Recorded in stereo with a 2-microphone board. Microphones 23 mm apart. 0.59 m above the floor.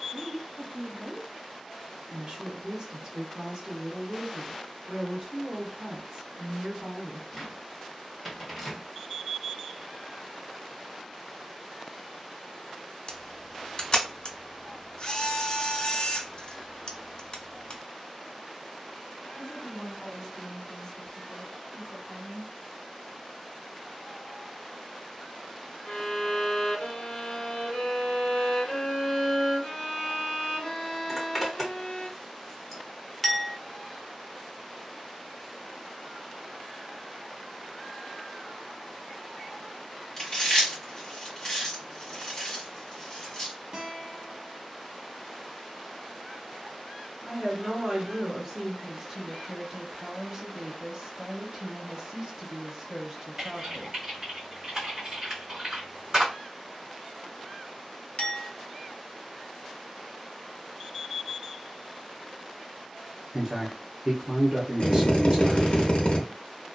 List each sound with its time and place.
0.1 s a woman speaking: 25° left (ahead or behind), 0.6 m
2.1 s a woman speaking: 35° right (ahead or behind), 1.4 m
7.3 s a cupboard door: 5° right (ahead or behind), 1.2 m
13.1 s a camera shutter: 45° left (ahead or behind), 0.8 m
19.4 s a woman speaking: 30° left (ahead or behind), 1.7 m
25.9 s a violin: 45° left (ahead or behind), 1.1 m
31.1 s a zipper: 5° left (ahead or behind), 1.0 m
33.2 s a clink: 10° left (ahead or behind), 0.5 m
40.2 s chewing: 30° left (ahead or behind), 1.4 m
43.7 s a guitar: 35° right (ahead or behind), 1.0 m
47.2 s a woman speaking: 25° right (ahead or behind), 1.1 m
48.8 s a woman speaking: 25° right (ahead or behind), 0.7 m
53.4 s typing on a keyboard: 30° right (ahead or behind), 1.9 m
58.2 s a clink: 55° left (ahead or behind), 0.5 m
63.3 s a man speaking: 20° right (ahead or behind), 0.6 m
64.8 s a drill: 55° left (ahead or behind), 0.7 m